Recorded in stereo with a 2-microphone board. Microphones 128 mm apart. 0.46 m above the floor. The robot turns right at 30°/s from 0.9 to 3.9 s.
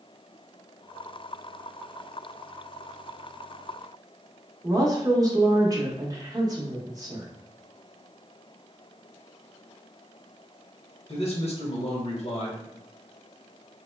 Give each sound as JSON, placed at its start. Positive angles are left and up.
{"t": 4.6, "sound": "a woman speaking", "side_deg": -30, "distance_m": 0.9}
{"t": 11.1, "sound": "a man speaking", "side_deg": 50, "distance_m": 1.2}